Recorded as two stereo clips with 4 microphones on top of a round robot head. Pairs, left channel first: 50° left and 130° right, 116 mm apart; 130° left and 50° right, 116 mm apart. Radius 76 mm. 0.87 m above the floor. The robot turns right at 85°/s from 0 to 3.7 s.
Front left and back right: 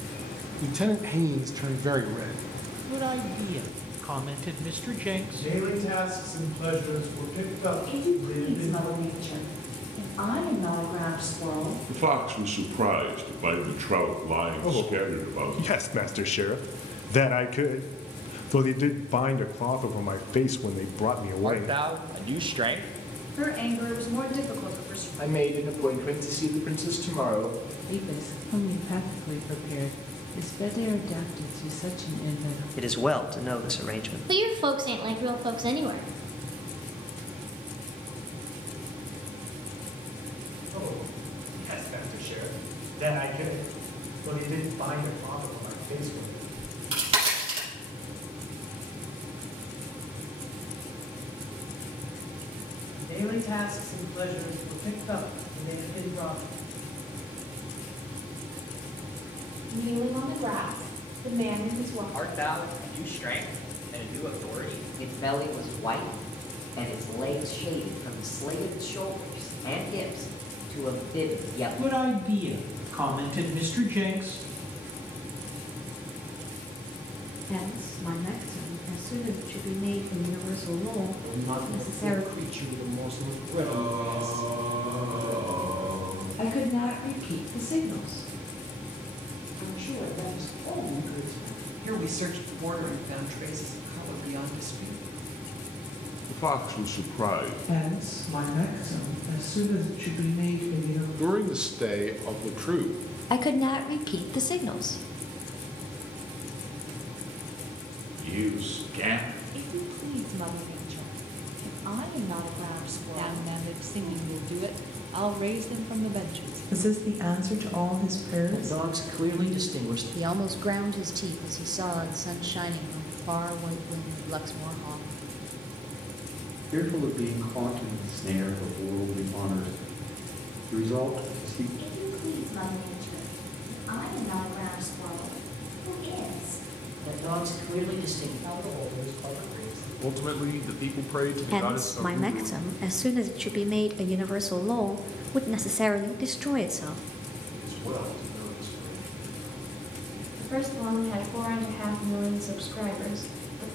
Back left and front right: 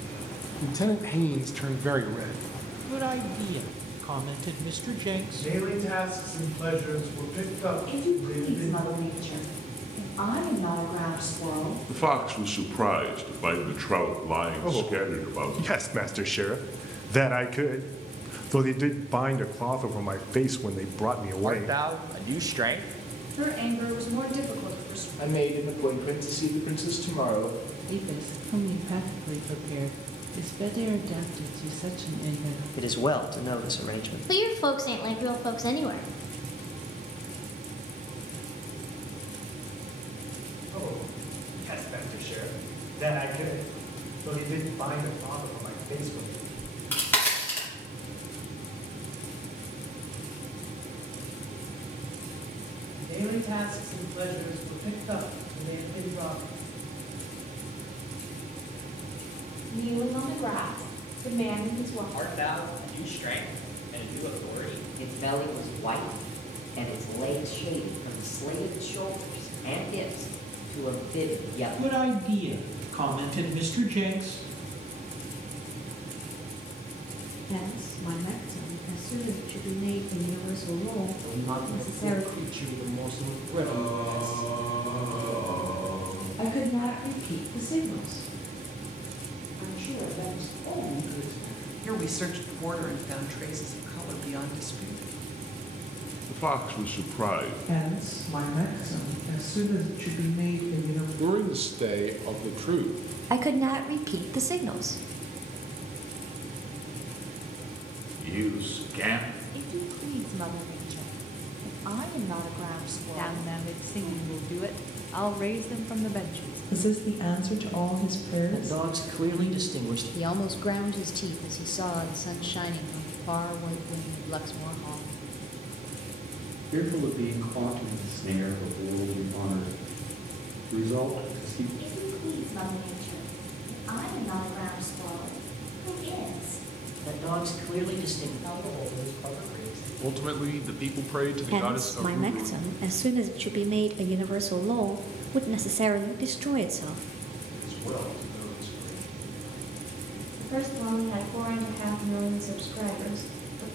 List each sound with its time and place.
0.6 s a man speaking: 140° left, 0.5 m; by 2.4 s 70° right, 0.5 m
2.9 s a man speaking: 125° right, 0.6 m; by 5.5 s 55° right, 0.6 m
5.3 s a man speaking: 55° left, 3.5 m
7.9 s a woman speaking: 85° left, 3 m
11.9 s a man speaking: 140° right, 0.9 m
14.6 s a man speaking: 40° left, 0.5 m
21.4 s a man speaking: 100° right, 0.5 m
23.4 s a woman speaking: 20° right, 1.5 m
25.2 s a man speaking: 120° left, 1.4 m
27.9 s a woman speaking: 5° right, 0.6 m
32.8 s a man speaking: 130° left, 0.7 m
34.3 s a woman speaking: 175° right, 0.8 m
40.7 s a man speaking: 120° right, 2 m
46.6 s a crack: 160° right, 2.5 m
53.0 s a man speaking: 5° right, 2 m
59.7 s a woman speaking: 175° right, 2.5 m
62.1 s a man speaking: 120° left, 1.4 m
65.0 s a man speaking: 105° left, 1.9 m
71.8 s a man speaking: 60° right, 1.8 m
77.5 s a woman speaking: 120° left, 1.0 m
81.2 s a woman speaking: 95° right, 1.0 m
83.6 s singing: 165° right, 3 m
86.4 s a woman speaking: 80° left, 1.1 m
89.6 s a woman speaking: 85° left, 2.5 m
91.8 s a woman speaking: 135° right, 1.4 m
96.3 s a man speaking: 65° left, 0.5 m
97.7 s a woman speaking: 65° left, 1.2 m
101.2 s a man speaking: 50° right, 0.8 m
103.3 s a woman speaking: 5° left, 0.7 m
108.2 s a man speaking: 125° right, 1.3 m
109.5 s a woman speaking: 100° right, 0.6 m
113.2 s a woman speaking: 160° right, 0.6 m
116.7 s a woman speaking: 165° left, 1.1 m
118.5 s a man speaking: 90° right, 0.9 m
120.2 s a woman speaking: 175° left, 0.6 m
126.7 s a man speaking: 50° right, 1.3 m
131.8 s a woman speaking: 55° left, 2.5 m
137.1 s a man speaking: 150° right, 2.0 m
138.4 s a man speaking: 175° right, 3.5 m
140.0 s a man speaking: 20° left, 0.6 m
141.5 s a woman speaking: 45° right, 0.6 m
147.5 s a man speaking: 175° right, 3 m
150.4 s a woman speaking: 40° right, 1.4 m